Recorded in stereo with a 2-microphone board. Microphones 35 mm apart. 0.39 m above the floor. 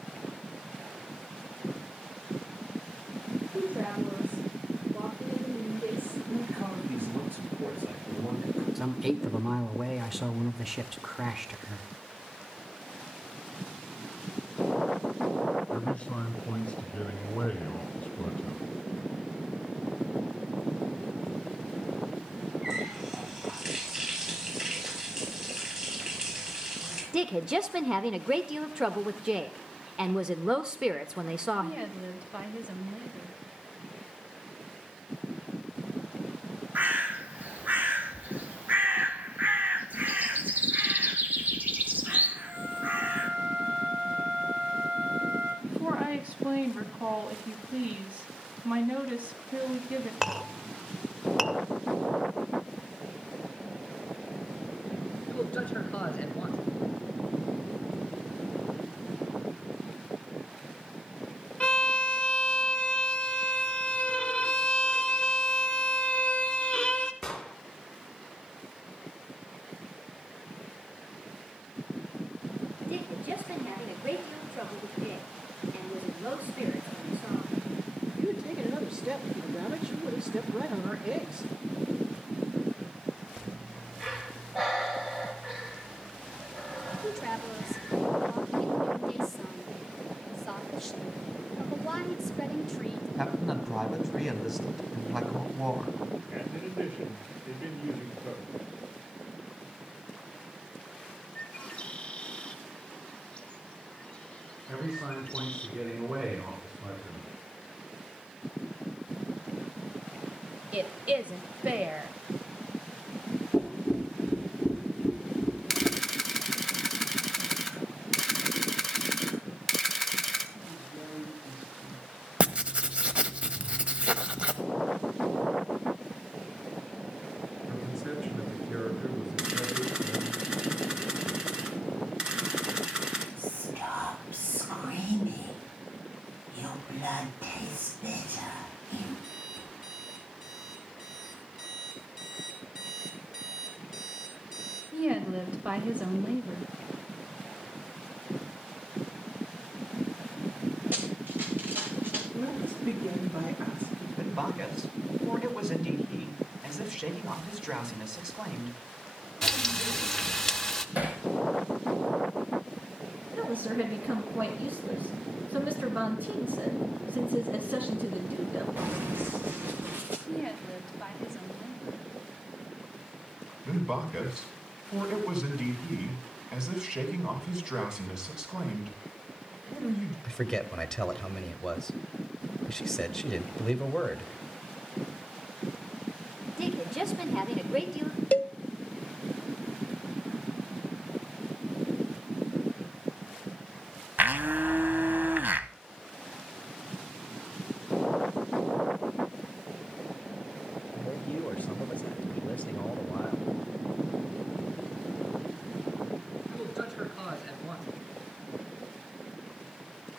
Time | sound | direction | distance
3.5 | a woman speaking | 75° right (ahead or behind) | 9.5 m
6.3 | a man speaking | 70° right (ahead or behind) | 7.5 m
8.8 | a man speaking | 10° right (ahead or behind) | 0.9 m
15.7 | a man speaking | 40° left (ahead or behind) | 1.9 m
22.6 | a running tap | 25° right (ahead or behind) | 5.5 m
27.1 | a woman speaking | 20° right (ahead or behind) | 0.8 m
31.6 | a woman speaking | 35° right (ahead or behind) | 1.9 m
36.8 | a bird | 55° right (ahead or behind) | 1.6 m
42.5 | a flute | 75° right (ahead or behind) | 5.5 m
45.6 | a woman speaking | 45° right (ahead or behind) | 2.5 m
50.2 | a clink | 10° right (ahead or behind) | 0.6 m
55.3 | a man speaking | 40° left (ahead or behind) | 2 m
61.6 | a violin | 30° left (ahead or behind) | 1.4 m
67.2 | an explosion | 15° left (ahead or behind) | 2 m
72.9 | a woman speaking | 50° right (ahead or behind) | 7 m
78.1 | a man speaking | 25° right (ahead or behind) | 1.0 m
83.4 | breathing | 10° right (ahead or behind) | 2 m
87.0 | a woman speaking | 5° left (ahead or behind) | 1.2 m
93.2 | a man speaking | 15° right (ahead or behind) | 3 m
96.3 | a man speaking | 50° right (ahead or behind) | 7 m
101.3 | a bird | 30° left (ahead or behind) | 2.5 m
104.7 | a man speaking | 30° right (ahead or behind) | 3.5 m
110.7 | a woman speaking | 40° right (ahead or behind) | 1.5 m
113.5 | tapping | 10° right (ahead or behind) | 2.5 m
115.7 | a camera shutter | 5° right (ahead or behind) | 1.7 m
120.5 | a woman speaking | 45° right (ahead or behind) | 3 m
122.4 | writing | 35° right (ahead or behind) | 0.9 m
127.7 | a man speaking | 20° right (ahead or behind) | 5.5 m
129.4 | a camera shutter | 20° right (ahead or behind) | 2.5 m
133.3 | whispering | 85° right | 9.5 m
139.2 | an alarm clock | 15° right (ahead or behind) | 3.5 m
144.9 | a woman speaking | 40° right (ahead or behind) | 1.6 m
150.9 | running footsteps | 65° right (ahead or behind) | 4 m
152.3 | a woman speaking | 75° right (ahead or behind) | 5.5 m
154.2 | a man speaking | 30° right (ahead or behind) | 3 m
159.4 | frying | 15° left (ahead or behind) | 1.0 m
160.9 | hammering | 50° right (ahead or behind) | 5 m
163.4 | a woman speaking | 65° right (ahead or behind) | 4.5 m
168.8 | running footsteps | 80° right | 2.5 m
170.3 | a woman speaking | 10° left (ahead or behind) | 2 m
173.7 | a man speaking | 15° right (ahead or behind) | 3.5 m
180.2 | a man speaking | 10° left (ahead or behind) | 1.3 m
186.6 | a woman speaking | 5° right (ahead or behind) | 1.3 m
188.3 | a cowbell | 45° left (ahead or behind) | 0.7 m
194.2 | a blender | 60° right (ahead or behind) | 0.7 m
200.9 | a man speaking | 35° left (ahead or behind) | 1.0 m
206.5 | a man speaking | 15° right (ahead or behind) | 3.5 m